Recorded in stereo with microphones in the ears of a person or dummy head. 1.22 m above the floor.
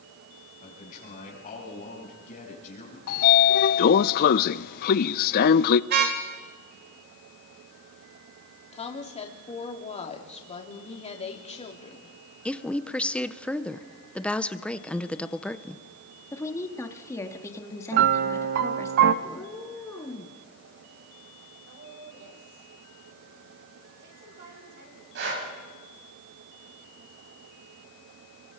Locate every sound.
0.6 s a man speaking: 40° left (ahead or behind), 7 m
3.1 s a sliding door: 50° left (ahead or behind), 0.5 m
5.9 s a car horn: 55° right (ahead or behind), 3 m
8.7 s a woman speaking: 30° left (ahead or behind), 3 m
12.4 s a woman speaking: 5° left (ahead or behind), 0.8 m
16.3 s a woman speaking: 15° left (ahead or behind), 1.9 m
17.9 s a piano: 60° right (ahead or behind), 1.2 m
19.2 s a cat meowing: 15° left (ahead or behind), 2 m
21.7 s a woman speaking: 65° right (ahead or behind), 8.5 m
25.1 s breathing: 60° right (ahead or behind), 9 m